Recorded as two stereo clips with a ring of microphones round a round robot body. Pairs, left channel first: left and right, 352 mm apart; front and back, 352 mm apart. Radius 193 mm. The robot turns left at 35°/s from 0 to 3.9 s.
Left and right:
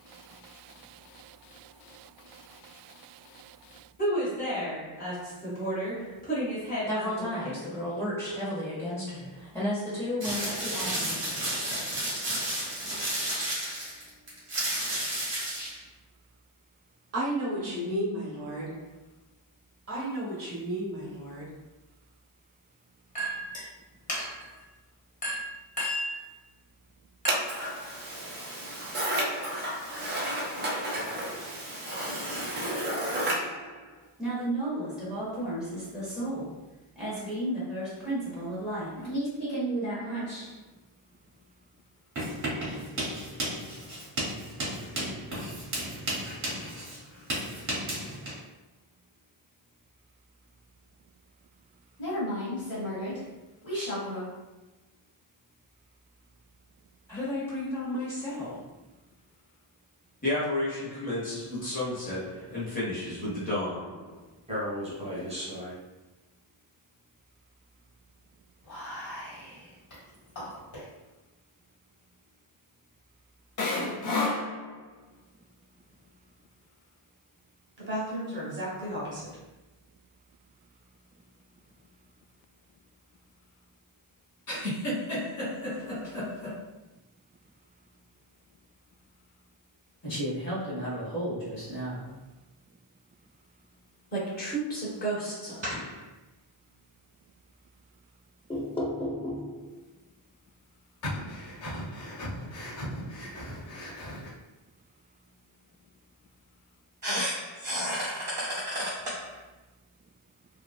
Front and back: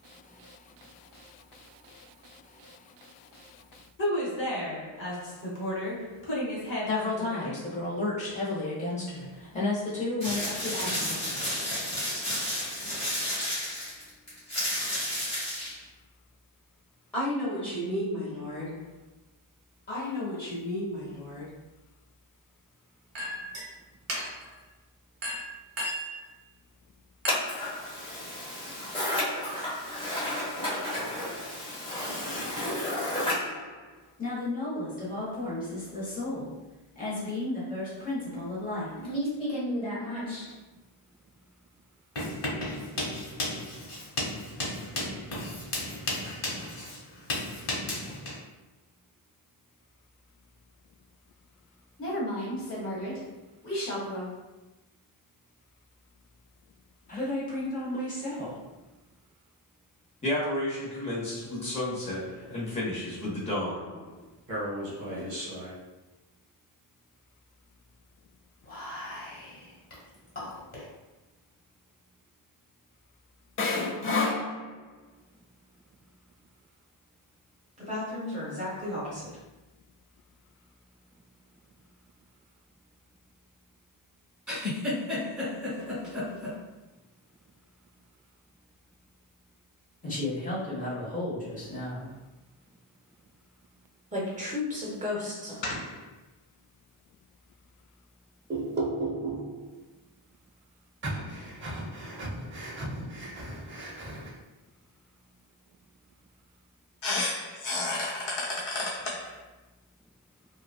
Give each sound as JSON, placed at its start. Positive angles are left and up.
{"t": 4.0, "sound": "a woman speaking", "azimuth_deg": 35, "distance_m": 1.2}
{"t": 6.9, "sound": "a woman speaking", "azimuth_deg": 20, "distance_m": 0.8}
{"t": 10.2, "sound": "crumpling", "azimuth_deg": -65, "distance_m": 1.5}
{"t": 17.1, "sound": "a woman speaking", "azimuth_deg": -85, "distance_m": 1.0}
{"t": 19.9, "sound": "a woman speaking", "azimuth_deg": -55, "distance_m": 1.3}
{"t": 23.1, "sound": "a clink", "azimuth_deg": 155, "distance_m": 1.0}
{"t": 27.3, "sound": "scissors", "azimuth_deg": -65, "distance_m": 0.9}
{"t": 34.2, "sound": "a woman speaking", "azimuth_deg": -5, "distance_m": 0.9}
{"t": 39.0, "sound": "a woman speaking", "azimuth_deg": 70, "distance_m": 1.9}
{"t": 42.1, "sound": "writing", "azimuth_deg": -35, "distance_m": 1.3}
{"t": 52.0, "sound": "a woman speaking", "azimuth_deg": 45, "distance_m": 1.5}
{"t": 57.1, "sound": "a woman speaking", "azimuth_deg": 20, "distance_m": 1.0}
{"t": 60.2, "sound": "a man speaking", "azimuth_deg": 55, "distance_m": 1.1}
{"t": 64.5, "sound": "a man speaking", "azimuth_deg": -155, "distance_m": 1.1}
{"t": 68.6, "sound": "whispering", "azimuth_deg": 60, "distance_m": 1.7}
{"t": 73.6, "sound": "sawing", "azimuth_deg": 55, "distance_m": 0.6}
{"t": 77.8, "sound": "a woman speaking", "azimuth_deg": -120, "distance_m": 1.3}
{"t": 84.5, "sound": "a giggle", "azimuth_deg": 90, "distance_m": 1.9}
{"t": 90.0, "sound": "a man speaking", "azimuth_deg": 55, "distance_m": 1.3}
{"t": 94.1, "sound": "a woman speaking", "azimuth_deg": 130, "distance_m": 0.9}
{"t": 95.6, "sound": "snoring", "azimuth_deg": -20, "distance_m": 1.3}
{"t": 98.5, "sound": "knocking", "azimuth_deg": 150, "distance_m": 0.6}
{"t": 101.0, "sound": "breathing", "azimuth_deg": 130, "distance_m": 0.6}
{"t": 107.0, "sound": "a squeak", "azimuth_deg": -20, "distance_m": 1.0}